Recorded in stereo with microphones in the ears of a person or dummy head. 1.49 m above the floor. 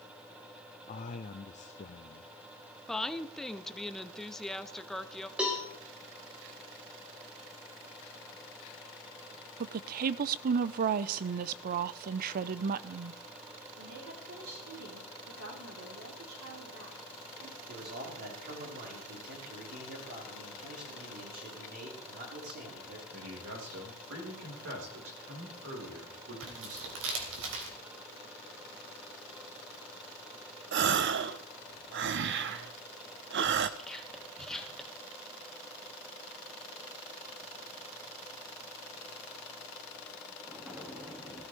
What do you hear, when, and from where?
0.9 s a man speaking: 35° left (ahead or behind), 0.5 m
2.9 s a woman speaking: centre (ahead or behind), 0.7 m
5.4 s a cowbell: 5° right (ahead or behind), 2 m
9.6 s a woman speaking: 50° right (ahead or behind), 0.5 m
13.8 s a woman speaking: 80° right, 4 m
17.7 s a man speaking: 55° right (ahead or behind), 5 m
23.1 s a man speaking: 75° right (ahead or behind), 4.5 m
26.4 s tearing paper: 65° right (ahead or behind), 2.5 m
30.7 s a gasp: 55° right (ahead or behind), 0.5 m
33.8 s whispering: 5° left (ahead or behind), 2.5 m
40.4 s an explosion: 10° right (ahead or behind), 2 m